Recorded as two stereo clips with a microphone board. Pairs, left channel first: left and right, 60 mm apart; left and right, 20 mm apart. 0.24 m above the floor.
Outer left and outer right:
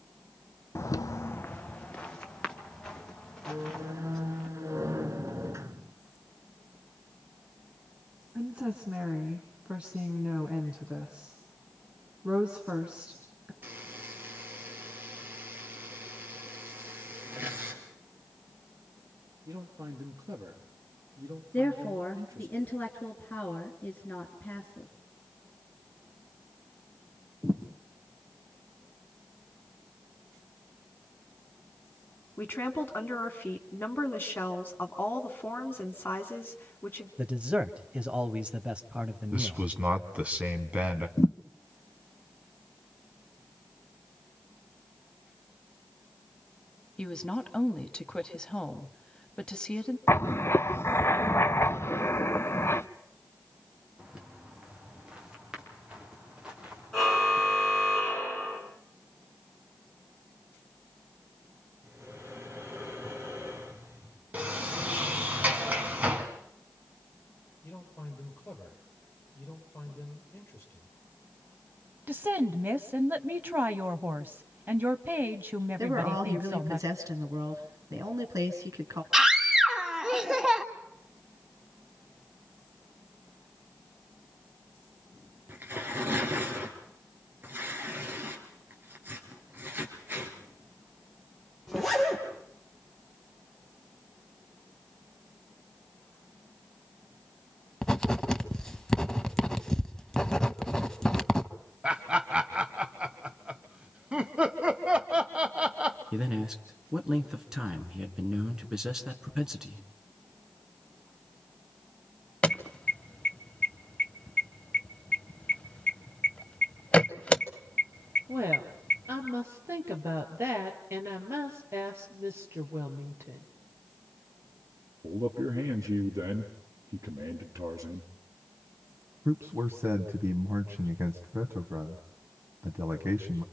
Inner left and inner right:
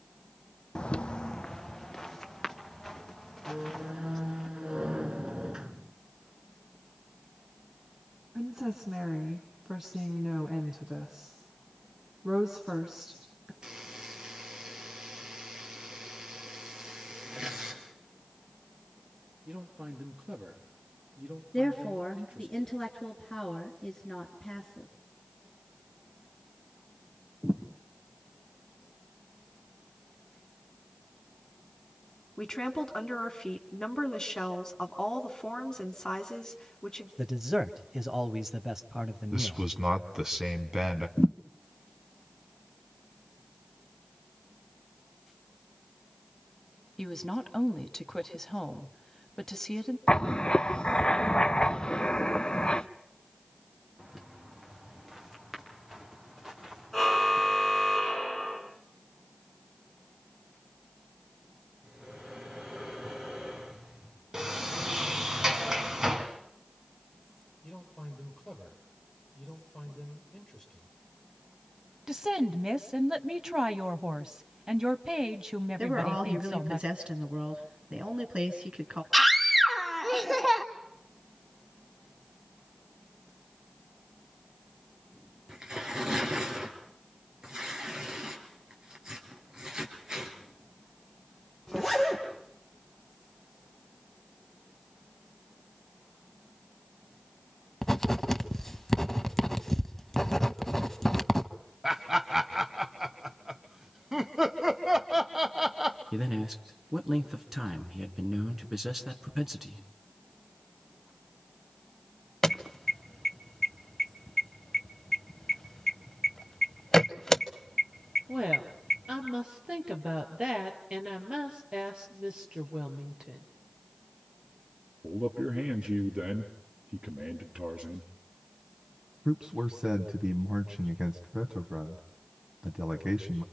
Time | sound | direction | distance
0.8 | footsteps | 45° left (ahead or behind) | 0.5 m
3.5 | a squeak | 50° right (ahead or behind) | 0.8 m
8.3 | a woman speaking | 20° right (ahead or behind) | 2.5 m
13.6 | a buzzer | 35° right (ahead or behind) | 4 m
19.4 | a man speaking | 65° right (ahead or behind) | 3 m
21.5 | a woman speaking | 25° left (ahead or behind) | 3 m
27.4 | a thud | 15° right (ahead or behind) | 4 m
32.4 | a woman speaking | 30° left (ahead or behind) | 2.5 m
37.2 | a man speaking | 20° right (ahead or behind) | 1.0 m
39.3 | a man speaking | 20° right (ahead or behind) | 2 m
41.2 | a thud | 55° left (ahead or behind) | 1.1 m
47.0 | a woman speaking | 15° left (ahead or behind) | 1.4 m
50.1 | writing | 45° left (ahead or behind) | 0.5 m
54.0 | footsteps | 10° right (ahead or behind) | 4 m
56.9 | a car horn | 5° left (ahead or behind) | 8 m
61.8 | breathing | 35° right (ahead or behind) | 5 m
64.3 | a sliding door | 25° right (ahead or behind) | 2.5 m
67.6 | a man speaking | 30° left (ahead or behind) | 5.5 m
72.1 | a woman speaking | 30° right (ahead or behind) | 1.1 m
75.8 | a woman speaking | 65° right (ahead or behind) | 3 m
79.1 | a scream | 10° right (ahead or behind) | 1.8 m
85.5 | tearing paper | 35° right (ahead or behind) | 3.5 m
91.7 | a zipper | centre (ahead or behind) | 5 m
97.8 | writing | 10° left (ahead or behind) | 0.8 m
101.8 | laughter | 20° right (ahead or behind) | 1.3 m
106.1 | a man speaking | 10° right (ahead or behind) | 2.5 m
112.4 | an alarm | 20° left (ahead or behind) | 0.6 m
118.3 | a woman speaking | 45° right (ahead or behind) | 4 m
125.0 | a man speaking | 70° right (ahead or behind) | 2.5 m
129.2 | a man speaking | 40° right (ahead or behind) | 1.5 m